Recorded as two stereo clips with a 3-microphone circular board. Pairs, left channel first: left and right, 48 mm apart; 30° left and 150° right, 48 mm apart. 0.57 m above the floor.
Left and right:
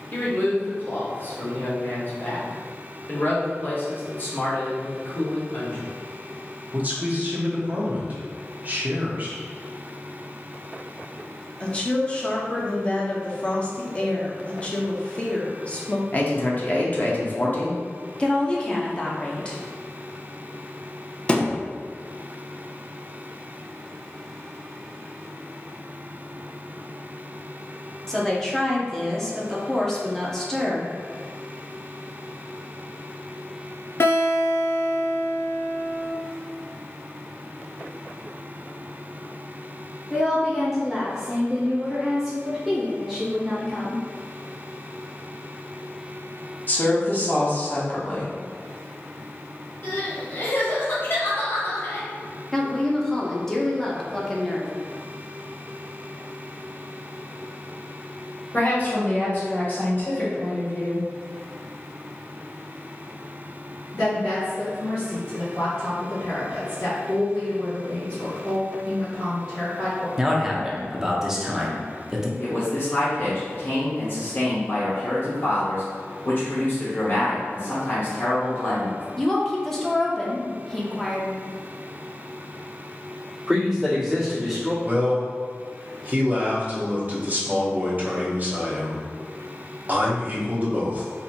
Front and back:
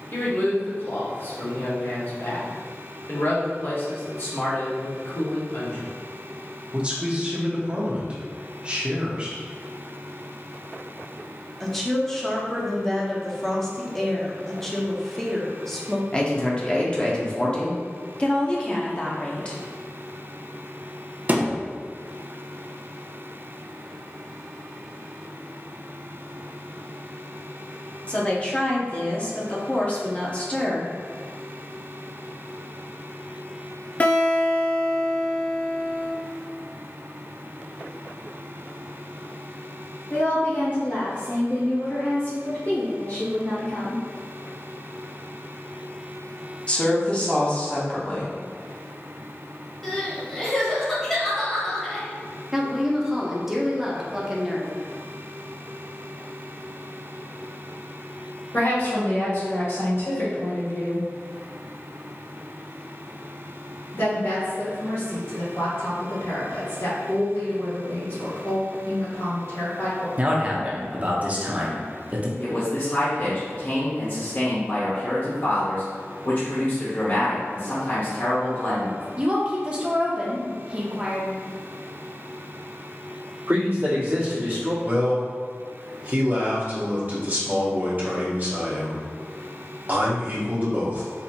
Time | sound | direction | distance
0.1 | a man speaking | 55° left | 1.3 m
6.7 | a man speaking | 100° right | 0.9 m
11.6 | a woman speaking | 105° left | 0.6 m
16.1 | a man speaking | 85° left | 0.8 m
18.2 | a woman speaking | 60° left | 0.6 m
21.3 | a thud | 155° left | 0.5 m
28.1 | a woman speaking | 20° left | 0.7 m
34.0 | a guitar | 85° left | 1.1 m
40.1 | a woman speaking | 5° right | 1.4 m
46.7 | a woman speaking | 80° left | 1.0 m
49.8 | crying | 110° left | 1.3 m
52.5 | a woman speaking | 145° left | 0.7 m
58.5 | a woman speaking | 50° left | 1.9 m
63.9 | a woman speaking | 30° left | 1.8 m
70.2 | a man speaking | 165° right | 0.7 m
72.4 | a man speaking | 65° left | 1.1 m
79.2 | a woman speaking | 165° left | 0.8 m
83.5 | a man speaking | 175° right | 1.4 m
84.8 | a man speaking | 125° right | 1.1 m